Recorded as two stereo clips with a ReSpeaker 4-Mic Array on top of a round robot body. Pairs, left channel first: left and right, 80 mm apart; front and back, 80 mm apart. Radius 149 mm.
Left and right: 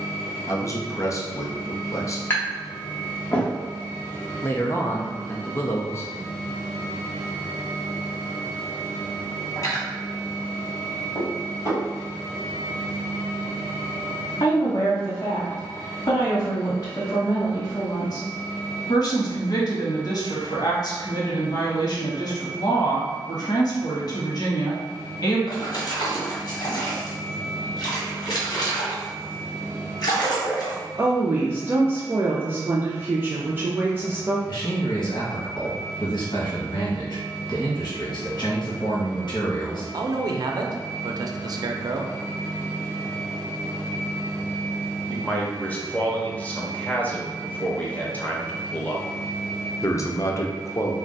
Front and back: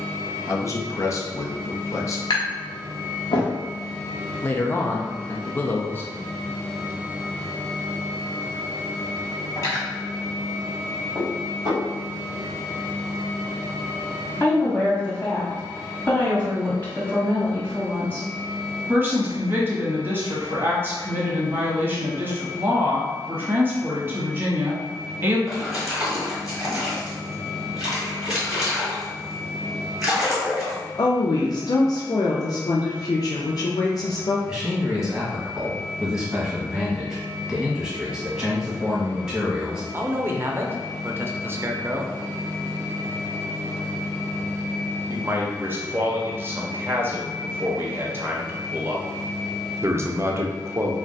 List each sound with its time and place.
0.5 s a man speaking: 45° left, 0.8 m
2.3 s tapping: 30° left, 0.9 m
4.4 s a man speaking: 50° left, 0.5 m
9.6 s cutlery clinking: 45° left, 1.7 m
11.2 s dishes clattering: 40° left, 1.5 m
14.4 s a woman speaking: 65° left, 1.5 m
18.9 s a woman speaking: 120° left, 1.1 m
25.5 s a splash: 100° left, 1.6 m
31.0 s a woman speaking: 30° right, 0.6 m
34.5 s a man speaking: 105° left, 1.7 m
39.9 s a man speaking: 120° right, 0.6 m
45.1 s a man speaking: 145° left, 0.9 m
49.8 s a man speaking: 130° left, 0.6 m